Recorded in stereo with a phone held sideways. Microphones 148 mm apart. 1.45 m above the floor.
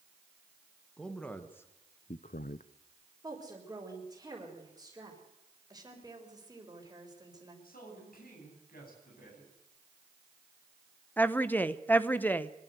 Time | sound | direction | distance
1.0 | a man speaking | 5° left (ahead or behind) | 2 m
3.2 | a woman speaking | 20° right (ahead or behind) | 5 m
5.7 | a woman speaking | 25° right (ahead or behind) | 5 m
7.6 | a man speaking | 80° left | 9 m
11.2 | a woman speaking | 10° left (ahead or behind) | 1.0 m